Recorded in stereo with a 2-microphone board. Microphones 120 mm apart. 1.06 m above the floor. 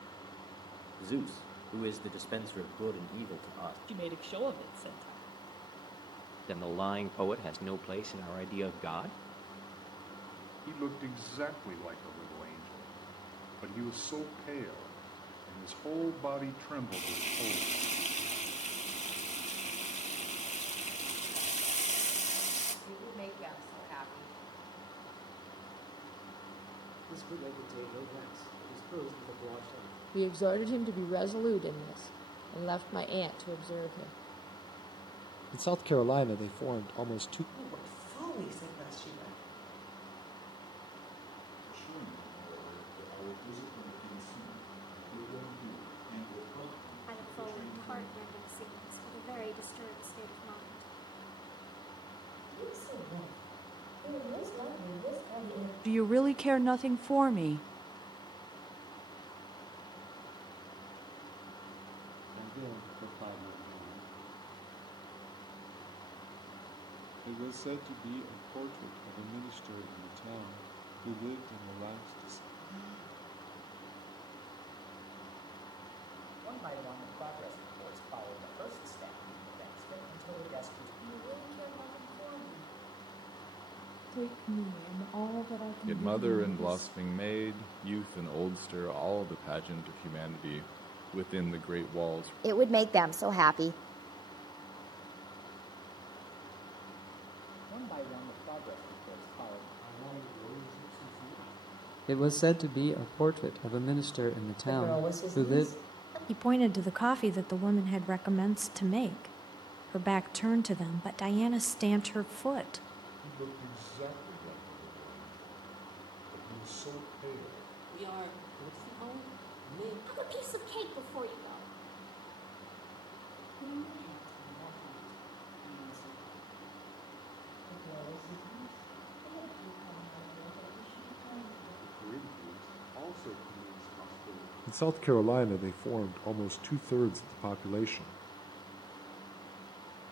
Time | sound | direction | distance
1.0 | a man speaking | 30° right (ahead or behind) | 1.5 m
3.9 | a woman speaking | 55° right (ahead or behind) | 1.9 m
6.5 | a man speaking | 10° left (ahead or behind) | 1.0 m
10.7 | a man speaking | 10° right (ahead or behind) | 2 m
16.9 | frying | 75° left (ahead or behind) | 1.7 m
22.9 | a woman speaking | 5° right (ahead or behind) | 7 m
27.1 | a man speaking | 35° right (ahead or behind) | 4 m
30.1 | a woman speaking | 40° left (ahead or behind) | 0.8 m
35.5 | a man speaking | 50° left (ahead or behind) | 0.6 m
37.5 | a woman speaking | 5° left (ahead or behind) | 5.5 m
41.7 | a man speaking | 75° left (ahead or behind) | 8 m
47.1 | a woman speaking | 15° left (ahead or behind) | 2.5 m
52.5 | a woman speaking | 65° right (ahead or behind) | 6 m
55.9 | a woman speaking | 5° right (ahead or behind) | 0.5 m
62.4 | a man speaking | 75° right (ahead or behind) | 2.5 m
67.2 | a man speaking | 60° right (ahead or behind) | 1.5 m
72.5 | a gasp | 10° right (ahead or behind) | 9 m
76.4 | a man speaking | 30° right (ahead or behind) | 5 m
81.0 | a woman speaking | 40° right (ahead or behind) | 5.5 m
84.1 | a woman speaking | 30° left (ahead or behind) | 1.7 m
85.9 | a man speaking | 15° right (ahead or behind) | 0.7 m
92.4 | a woman speaking | 30° right (ahead or behind) | 0.5 m
97.7 | a man speaking | 70° left (ahead or behind) | 2 m
99.8 | a man speaking | 30° left (ahead or behind) | 9.5 m
102.1 | a man speaking | 35° left (ahead or behind) | 0.9 m
104.7 | a woman speaking | 30° left (ahead or behind) | 4 m
106.3 | a woman speaking | centre (ahead or behind) | 0.9 m
113.2 | a man speaking | 70° right (ahead or behind) | 4.5 m
117.9 | a man speaking | 55° right (ahead or behind) | 4 m
120.1 | a woman speaking | 50° right (ahead or behind) | 4 m
123.6 | a woman speaking | 70° left (ahead or behind) | 8 m
127.7 | a woman speaking | 65° left (ahead or behind) | 5 m
131.8 | a man speaking | centre (ahead or behind) | 2.5 m
134.7 | a man speaking | 20° left (ahead or behind) | 0.6 m